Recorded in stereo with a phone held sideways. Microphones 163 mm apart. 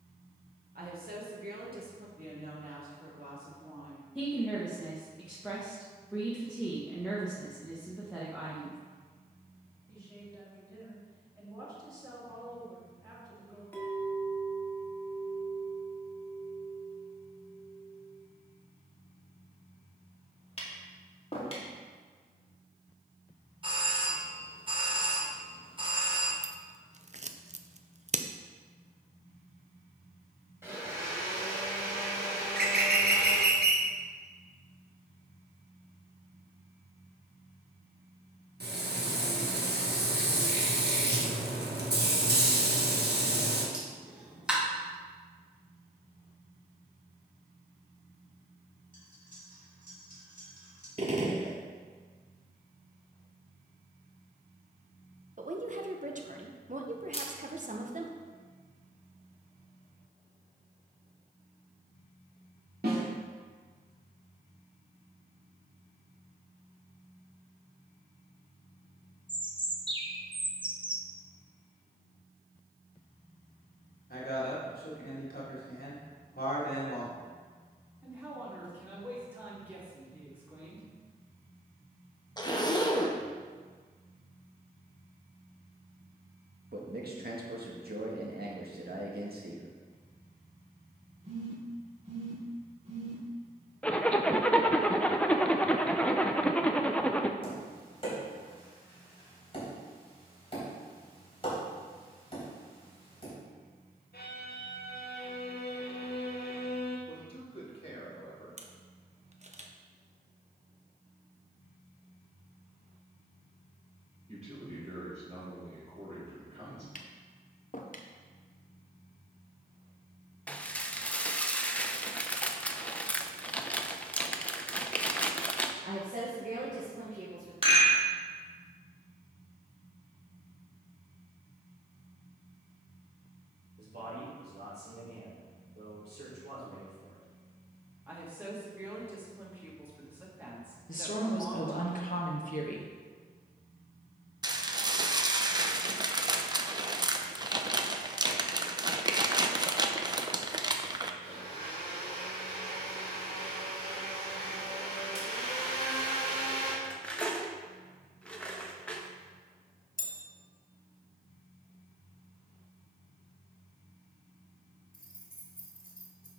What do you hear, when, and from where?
0.8 s a woman speaking: 65° right (ahead or behind), 2 m
2.2 s a woman speaking: 65° right (ahead or behind), 3.5 m
4.2 s a woman speaking: 5° right (ahead or behind), 1.6 m
9.9 s a woman speaking: 25° right (ahead or behind), 3.5 m
13.7 s a clink: 15° left (ahead or behind), 1.8 m
20.6 s tapping: 35° left (ahead or behind), 2.0 m
23.6 s a doorbell: 30° right (ahead or behind), 1.6 m
26.4 s scissors: 45° right (ahead or behind), 0.5 m
30.6 s a blender: 15° right (ahead or behind), 2.5 m
32.5 s a bird: 80° right, 1.2 m
38.6 s frying: 85° right, 1.6 m
43.7 s a pop: 5° right (ahead or behind), 1.8 m
48.9 s cutlery clinking: 55° right (ahead or behind), 3 m
51.0 s a gunshot: 40° right (ahead or behind), 1.2 m
55.4 s a woman speaking: 50° right (ahead or behind), 1.0 m
57.1 s a camera shutter: 35° left (ahead or behind), 1.2 m
62.8 s a snare drum: 75° right (ahead or behind), 2.0 m
69.3 s a bird: 30° right (ahead or behind), 0.8 m
74.1 s a man speaking: 70° left (ahead or behind), 2 m
78.0 s a man speaking: 10° right (ahead or behind), 4 m
82.4 s a zipper: 25° left (ahead or behind), 0.9 m
86.7 s a man speaking: 70° right (ahead or behind), 1.8 m
91.2 s a phone buzzing: 45° right (ahead or behind), 2.5 m
93.8 s a zipper: 10° left (ahead or behind), 0.6 m
97.4 s tapping: 35° left (ahead or behind), 3.5 m
104.1 s a violin: 80° left, 1.2 m
107.1 s a man speaking: 35° left (ahead or behind), 2.5 m
108.6 s a camera shutter: 45° right (ahead or behind), 0.8 m
114.3 s a man speaking: 45° right (ahead or behind), 3.5 m
117.0 s tapping: 55° left (ahead or behind), 0.7 m
120.5 s dishes clattering: 10° left (ahead or behind), 0.5 m
125.8 s a woman speaking: 55° right (ahead or behind), 1.4 m
127.6 s a rattle: 35° right (ahead or behind), 2 m
133.8 s a man speaking: 80° right, 3.5 m
138.1 s a woman speaking: 10° right (ahead or behind), 2 m
140.9 s a woman speaking: 55° left (ahead or behind), 1.1 m
144.4 s dishes clattering: 25° right (ahead or behind), 0.6 m
151.2 s a blender: 40° left (ahead or behind), 3.5 m
156.8 s cutlery clinking: 10° left (ahead or behind), 0.9 m
160.0 s a bell: 55° left (ahead or behind), 1.3 m
164.9 s keys jangling: 60° left (ahead or behind), 1.5 m